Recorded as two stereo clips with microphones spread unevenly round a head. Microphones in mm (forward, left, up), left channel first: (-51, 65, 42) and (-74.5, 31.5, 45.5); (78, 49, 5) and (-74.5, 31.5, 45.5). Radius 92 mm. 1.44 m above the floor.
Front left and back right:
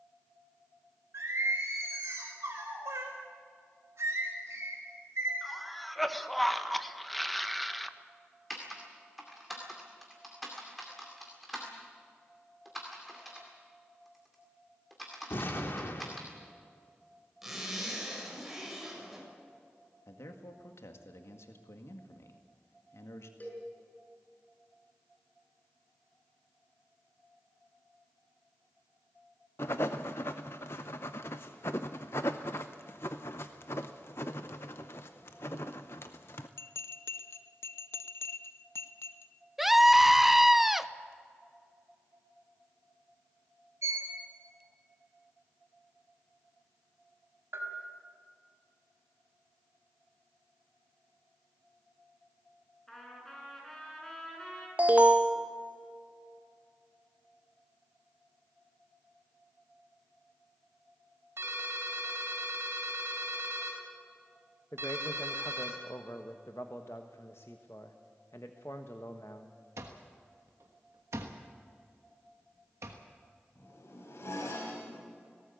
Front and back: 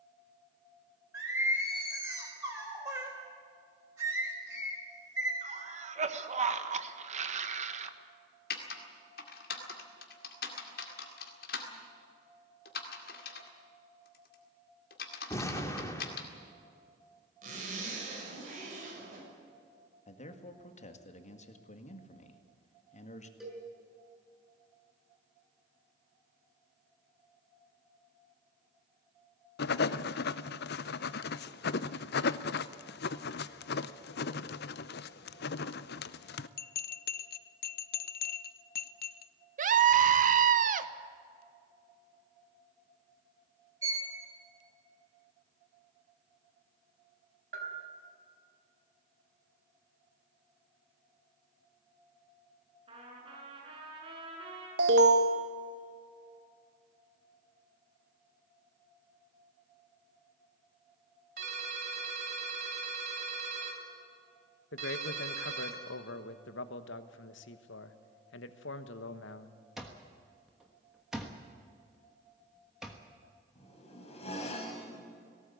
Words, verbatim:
I therefore protested against his putting in for me, and urged The grave was then covered over with the rubble dug from the seafloor, and it formed a low mound.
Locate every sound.
1.1 s singing: 100° right, 4 m
5.4 s a cough: 145° left, 1.5 m
8.5 s typing on a keyboard: 35° right, 2 m
15.3 s an explosion: 85° left, 2.5 m
17.4 s a zipper: 155° left, 7 m
20.1 s a man speaking: 50° left, 1.9 m
23.4 s a cowbell: 100° left, 6.5 m
29.6 s writing: 15° left, 0.5 m
36.6 s a bell: 30° left, 0.8 m
39.6 s a scream: 150° left, 0.9 m
43.8 s a violin: 105° right, 3.5 m
47.5 s a bell: 130° right, 4 m
52.9 s a trumpet: 135° left, 8 m
54.8 s an alarm: straight behind, 1.7 m
61.4 s a ringtone: 135° right, 4 m
64.7 s a man speaking: 5° right, 1.2 m
69.8 s an alarm clock: 90° right, 1.2 m
73.5 s a zipper: 60° left, 5.5 m